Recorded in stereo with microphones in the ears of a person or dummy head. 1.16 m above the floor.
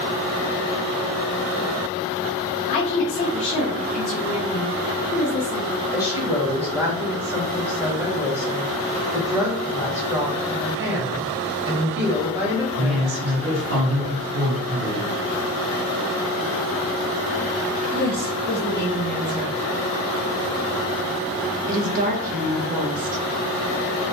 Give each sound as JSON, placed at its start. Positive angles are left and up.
{"t": 2.7, "sound": "a woman speaking", "side_deg": 35, "distance_m": 0.6}
{"t": 5.9, "sound": "a woman speaking", "side_deg": -10, "distance_m": 1.4}
{"t": 12.8, "sound": "a woman speaking", "side_deg": -75, "distance_m": 1.8}
{"t": 17.9, "sound": "a woman speaking", "side_deg": -25, "distance_m": 1.7}
{"t": 21.7, "sound": "a woman speaking", "side_deg": -40, "distance_m": 0.8}